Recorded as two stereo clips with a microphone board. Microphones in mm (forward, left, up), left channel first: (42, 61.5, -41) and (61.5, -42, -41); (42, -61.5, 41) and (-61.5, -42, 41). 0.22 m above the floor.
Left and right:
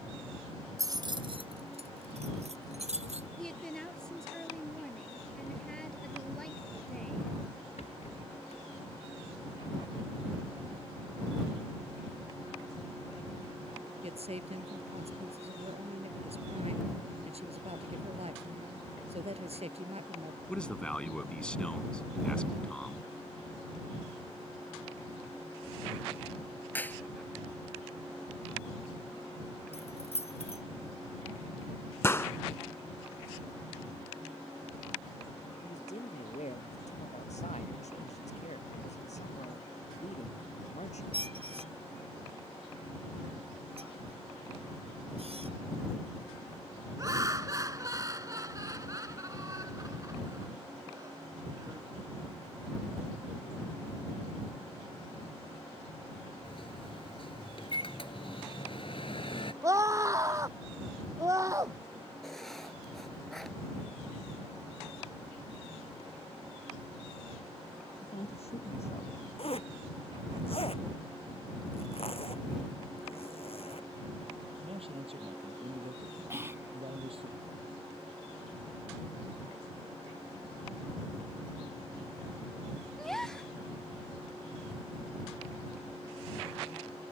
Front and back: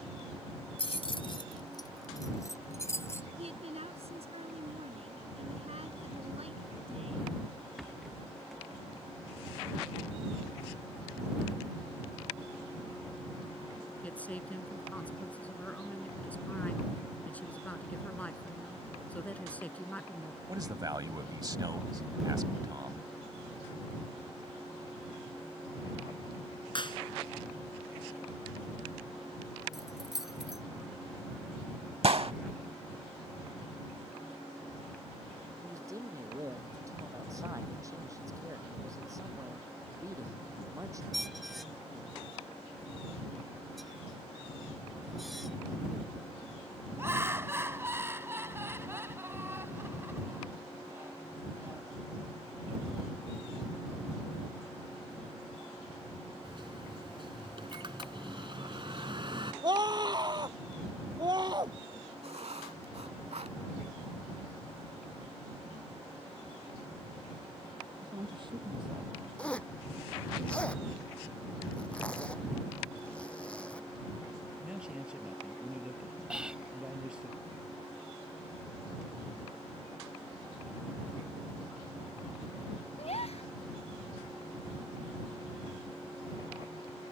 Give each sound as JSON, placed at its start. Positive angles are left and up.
{"t": 0.8, "sound": "keys jangling", "azimuth_deg": -25}
{"t": 3.4, "sound": "a woman speaking", "azimuth_deg": -175}
{"t": 7.8, "sound": "a rattle", "azimuth_deg": 80}
{"t": 14.0, "sound": "a woman speaking", "azimuth_deg": -90}
{"t": 20.5, "sound": "a man speaking", "azimuth_deg": 175}
{"t": 26.8, "sound": "a clap", "azimuth_deg": 30}
{"t": 29.7, "sound": "keys jangling", "azimuth_deg": 80}
{"t": 32.0, "sound": "a gunshot", "azimuth_deg": 160}
{"t": 35.6, "sound": "a man speaking", "azimuth_deg": 110}
{"t": 41.1, "sound": "a squeak", "azimuth_deg": -100}
{"t": 47.0, "sound": "laughter", "azimuth_deg": -130}
{"t": 56.4, "sound": "a microwave", "azimuth_deg": 130}
{"t": 59.6, "sound": "a scream", "azimuth_deg": -140}
{"t": 62.2, "sound": "writing", "azimuth_deg": -175}
{"t": 68.0, "sound": "a woman speaking", "azimuth_deg": 125}
{"t": 69.4, "sound": "a zipper", "azimuth_deg": 70}
{"t": 74.6, "sound": "a man speaking", "azimuth_deg": -110}
{"t": 76.3, "sound": "whispering", "azimuth_deg": -115}
{"t": 83.0, "sound": "a gasp", "azimuth_deg": 15}